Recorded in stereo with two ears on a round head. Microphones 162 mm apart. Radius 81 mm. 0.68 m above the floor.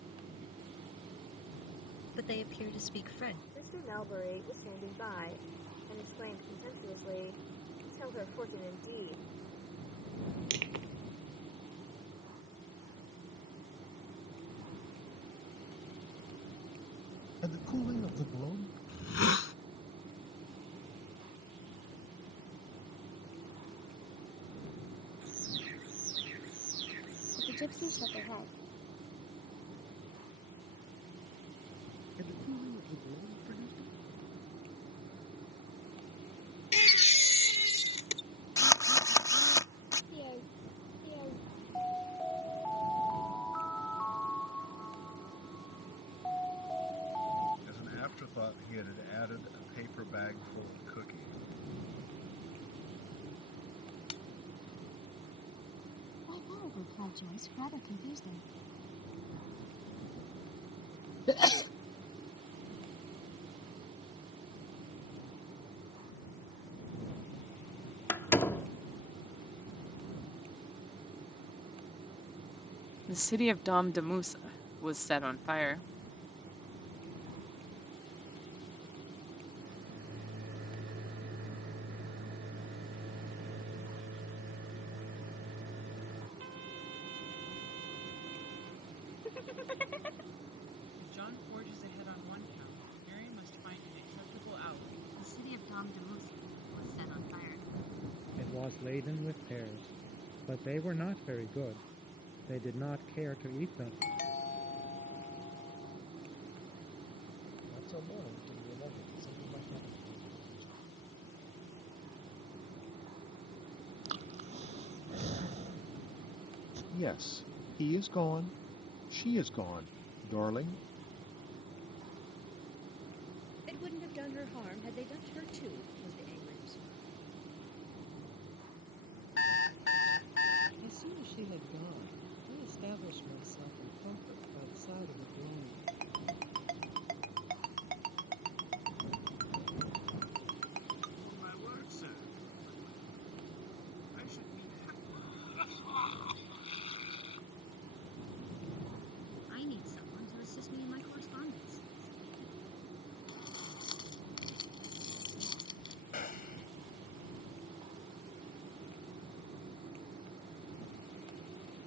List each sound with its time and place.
2.2 s a woman speaking: 75° left (ahead or behind)
3.5 s a woman speaking: 15° left (ahead or behind)
10.5 s crushing: 65° right (ahead or behind)
17.4 s a man speaking: 25° left (ahead or behind)
18.9 s a hiss: 75° left (ahead or behind)
25.2 s an alarm: 75° right (ahead or behind)
27.4 s a woman speaking: 20° left (ahead or behind)
32.2 s a man speaking: 50° right (ahead or behind)
36.7 s a baby crying: 35° left (ahead or behind)
38.6 s a drill: 20° left (ahead or behind)
40.1 s a woman speaking: 25° left (ahead or behind)
41.8 s an alarm: 5° left (ahead or behind)
47.7 s a man speaking: 70° left (ahead or behind)
54.1 s a ringtone: 35° left (ahead or behind)
56.3 s a woman speaking: 25° left (ahead or behind)
61.3 s a sneeze: 20° left (ahead or behind)
68.1 s a door slam: 15° left (ahead or behind)
73.1 s a woman speaking: 5° left (ahead or behind)
79.7 s a microwave: 60° right (ahead or behind)
86.4 s a trumpet: 75° right (ahead or behind)
89.2 s laughter: 10° left (ahead or behind)
91.0 s a woman speaking: 70° right (ahead or behind)
95.2 s a woman speaking: 85° left
98.4 s a man speaking: 5° left (ahead or behind)
104.0 s a doorbell: 45° left (ahead or behind)
107.7 s a man speaking: 25° left (ahead or behind)
114.0 s breathing: 35° right (ahead or behind)
116.9 s a man speaking: 25° left (ahead or behind)
123.7 s a woman speaking: 5° right (ahead or behind)
129.4 s an alarm clock: 60° left (ahead or behind)
130.8 s a woman speaking: 50° right (ahead or behind)
135.9 s a ringtone: 45° right (ahead or behind)
141.2 s a man speaking: 55° left (ahead or behind)
145.1 s a cough: 35° left (ahead or behind)
149.5 s a woman speaking: 80° left
153.3 s keys jangling: 25° left (ahead or behind)
156.1 s a gunshot: 50° left (ahead or behind)